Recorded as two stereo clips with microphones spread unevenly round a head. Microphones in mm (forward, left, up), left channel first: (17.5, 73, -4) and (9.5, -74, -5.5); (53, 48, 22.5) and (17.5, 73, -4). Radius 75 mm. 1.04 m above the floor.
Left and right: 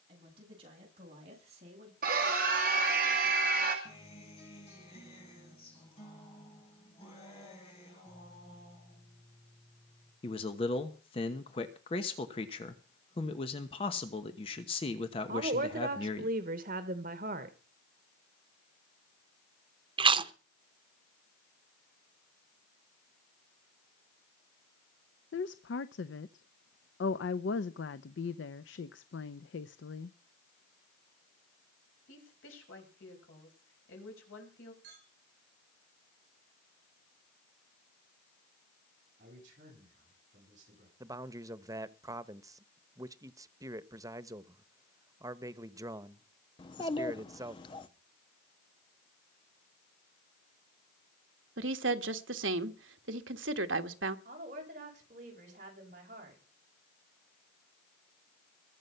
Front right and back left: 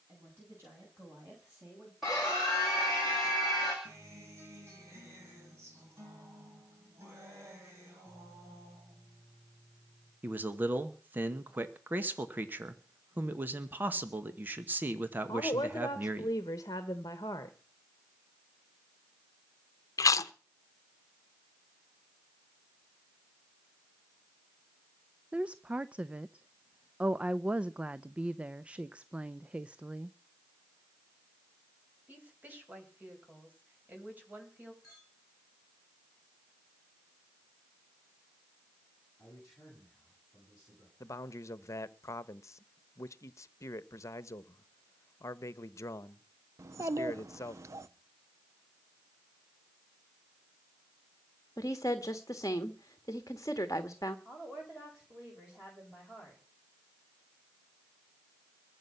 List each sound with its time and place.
0.1 s a woman speaking: 155° right, 8.5 m; by 1.9 s 145° right, 7.5 m
2.0 s a scream: 135° right, 2.5 m
3.9 s a guitar: 145° left, 5.5 m
10.2 s a man speaking: 140° left, 1.1 m
15.3 s a woman speaking: 75° right, 1.1 m
20.0 s chewing: 40° right, 0.7 m
25.3 s a woman speaking: 90° left, 0.6 m
32.1 s a woman speaking: 100° left, 6 m
34.8 s a clink: 120° right, 9 m
39.2 s a man speaking: 140° right, 10 m
41.0 s a man speaking: 25° right, 0.8 m
46.6 s a child speaking: 150° left, 0.9 m
51.6 s a woman speaking: 100° right, 1.3 m
54.2 s a woman speaking: 135° right, 6 m